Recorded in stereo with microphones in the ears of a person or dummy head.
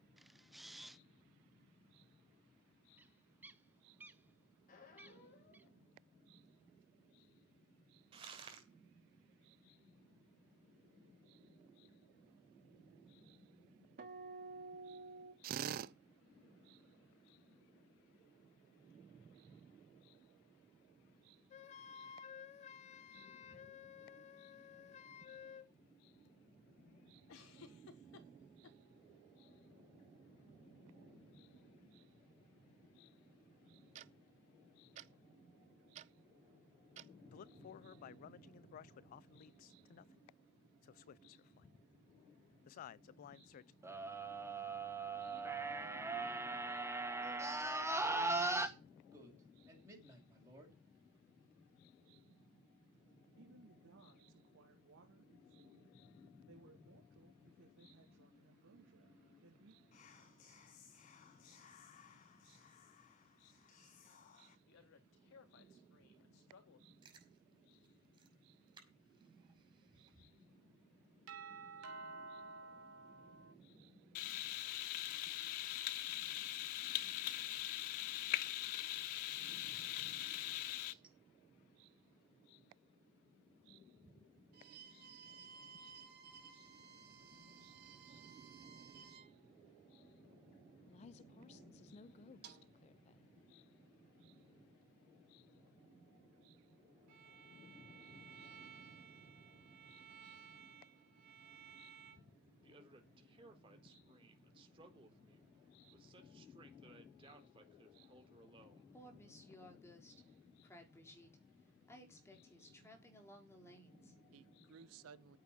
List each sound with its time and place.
0.2 s a camera shutter: centre (ahead or behind), 0.5 m
3.0 s a bird: 10° right (ahead or behind), 0.6 m
4.7 s a squeak: 50° left (ahead or behind), 3.5 m
8.1 s crumpling: 25° right (ahead or behind), 1.5 m
14.0 s a guitar: 35° right (ahead or behind), 1.2 m
15.4 s a drill: 55° right (ahead or behind), 0.7 m
21.5 s a flute: 40° left (ahead or behind), 0.7 m
27.3 s a giggle: 65° left (ahead or behind), 1.6 m
34.0 s ticking: 40° right (ahead or behind), 0.6 m
37.3 s a man speaking: 40° left (ahead or behind), 0.5 m
43.8 s a scream: 15° right (ahead or behind), 1.6 m
49.1 s a man speaking: 15° right (ahead or behind), 7.5 m
53.4 s a woman speaking: 80° right, 2.5 m
59.9 s whispering: 35° left (ahead or behind), 1.6 m
64.7 s a man speaking: 65° left (ahead or behind), 3.5 m
67.0 s chewing: 25° right (ahead or behind), 7 m
71.3 s a doorbell: 80° right, 3 m
74.2 s frying: 40° left (ahead or behind), 0.5 m
81.0 s a clink: 5° right (ahead or behind), 4 m
84.5 s a violin: 55° right (ahead or behind), 5 m
90.9 s a woman speaking: 40° left (ahead or behind), 0.7 m
92.4 s a snare drum: 55° right (ahead or behind), 4.5 m
97.1 s a violin: 50° right (ahead or behind), 2.5 m
102.6 s a man speaking: 30° right (ahead or behind), 4 m
108.9 s a woman speaking: 15° left (ahead or behind), 4 m
114.3 s a man speaking: 85° right, 1.1 m